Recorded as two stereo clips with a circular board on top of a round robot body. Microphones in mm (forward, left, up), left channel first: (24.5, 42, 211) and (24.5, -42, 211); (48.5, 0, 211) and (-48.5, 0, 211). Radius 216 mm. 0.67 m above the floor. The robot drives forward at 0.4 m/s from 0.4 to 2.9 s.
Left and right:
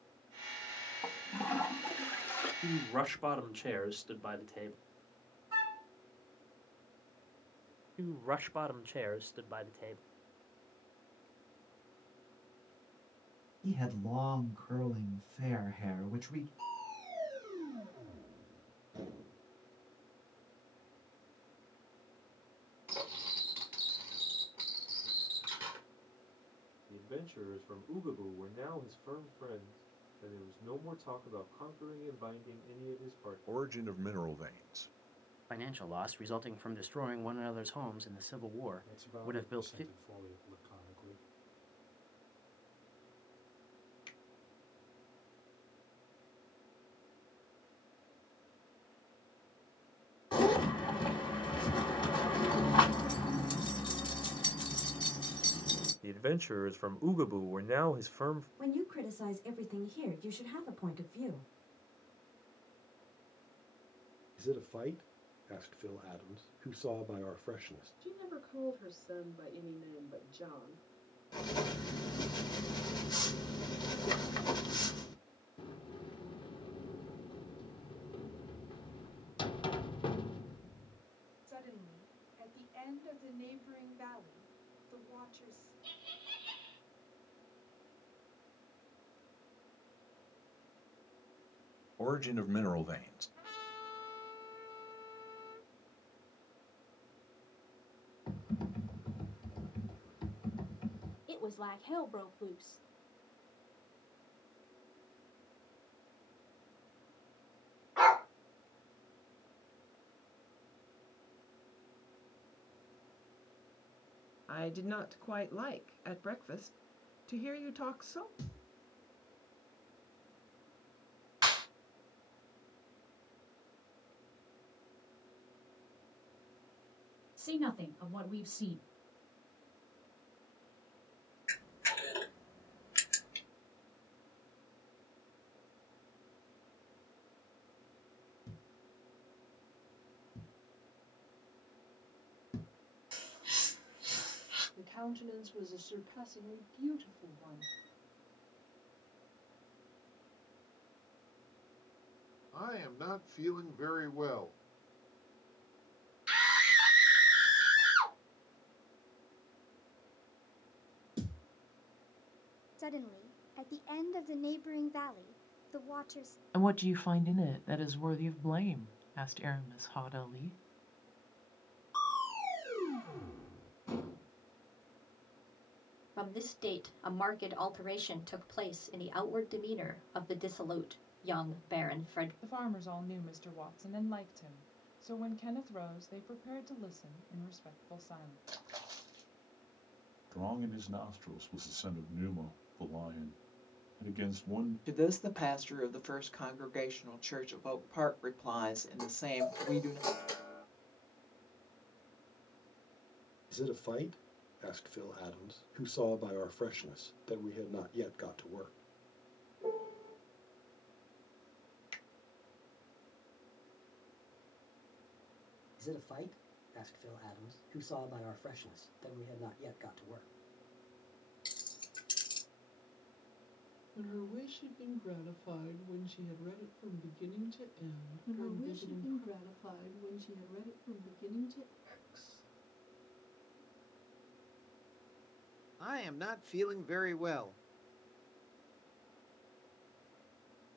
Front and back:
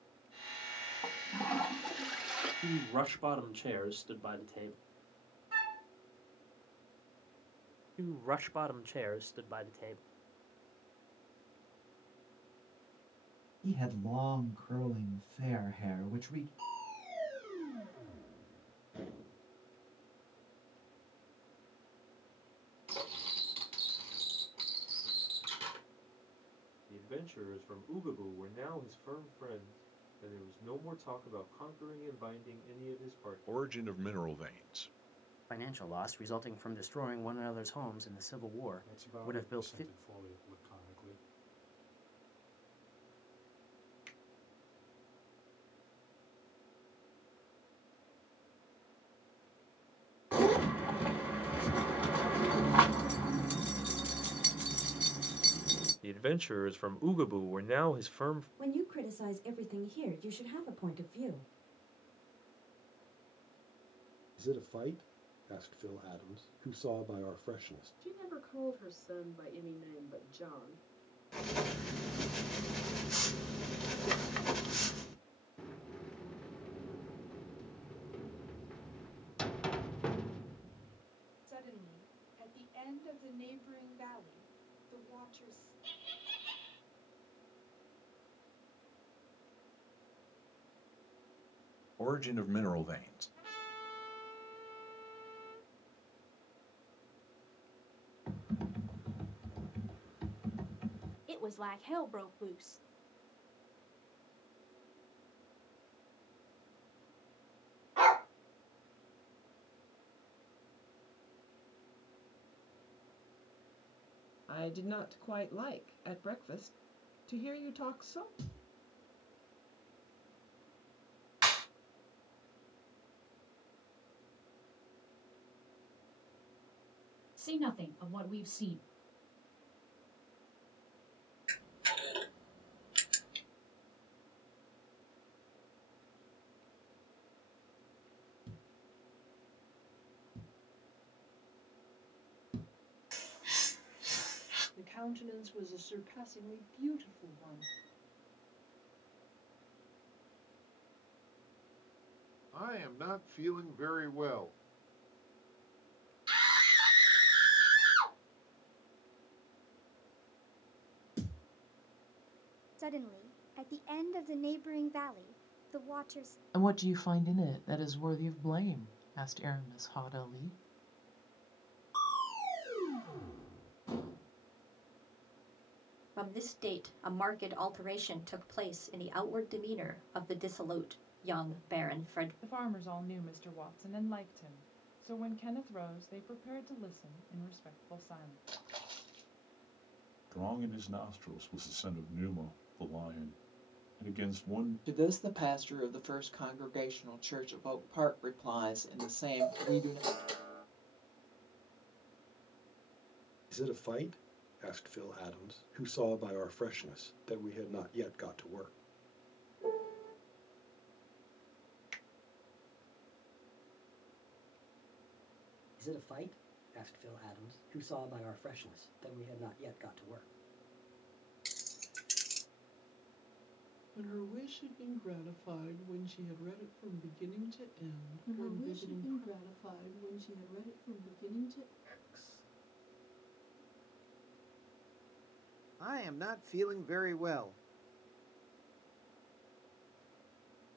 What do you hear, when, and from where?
1.0 s a toilet flushing: 45° left, 1.2 m; by 2.5 s 120° left, 1.1 m
2.6 s a man speaking: straight behind, 1.1 m
5.5 s a flute: 145° right, 2 m
8.0 s a man speaking: 135° right, 0.6 m
13.6 s a man speaking: 175° right, 1.9 m
16.6 s crushing: 110° right, 1.5 m
22.9 s cutlery clinking: 155° right, 1.6 m
26.9 s a man speaking: 130° right, 1.8 m
33.5 s a man speaking: 100° right, 0.5 m
35.5 s a man speaking: 35° right, 0.7 m
38.9 s a man speaking: 130° right, 2 m
44.1 s a finger snap: 100° left, 1.6 m
50.3 s a zipper: 110° left, 1.9 m
56.0 s a man speaking: 105° right, 0.6 m
58.6 s a woman speaking: 155° right, 1.9 m
64.4 s a man speaking: 165° right, 0.7 m
68.0 s a woman speaking: 130° right, 2.5 m
71.3 s writing: 85° left, 1.3 m
75.6 s a sliding door: 80° left, 0.6 m
81.5 s a woman speaking: 155° right, 2 m
85.8 s laughter: 125° right, 2.5 m
92.0 s a man speaking: 50° left, 0.8 m
93.4 s a trumpet: 155° right, 1.6 m
98.3 s typing on a keyboard: 95° left, 1.8 m
101.3 s a woman speaking: 95° left, 0.9 m
108.0 s a dog barking: 175° right, 0.9 m
114.5 s a woman speaking: 35° left, 0.9 m
118.4 s a thud: 130° left, 0.8 m
121.4 s a clap: 135° right, 3 m
127.4 s a woman speaking: 155° right, 3 m
131.5 s a camera shutter: 150° left, 1.3 m
138.5 s a thud: 140° left, 0.9 m
143.1 s a bird: 125° right, 1.2 m
144.8 s a woman speaking: 120° right, 2 m
147.6 s a violin: 165° right, 1.9 m
152.5 s a man speaking: 120° left, 1.0 m
156.3 s a scream: 165° right, 1.4 m
161.2 s a thud: 125° right, 2.5 m
162.8 s a woman speaking: 125° left, 0.6 m
166.5 s a woman speaking: 30° left, 0.8 m
171.9 s crushing: 50° left, 1.5 m
176.2 s a woman speaking: 120° left, 1.2 m
182.4 s a woman speaking: 65° left, 1.3 m
188.5 s a splash: 140° right, 0.9 m
190.3 s a man speaking: 130° right, 1.3 m
194.9 s a woman speaking: 165° left, 1.3 m
199.0 s a chime: 140° left, 1.0 m
203.5 s a man speaking: 85° left, 1.1 m
209.6 s a piano: 150° right, 2 m
211.9 s a finger snap: 95° left, 1.1 m
215.8 s a man speaking: 110° left, 1.4 m
221.4 s keys jangling: 90° left, 0.7 m
223.9 s a woman speaking: 90° left, 1.6 m
228.3 s a woman speaking: 55° left, 1.8 m
231.8 s whispering: 120° right, 2 m
235.8 s a man speaking: 175° right, 0.6 m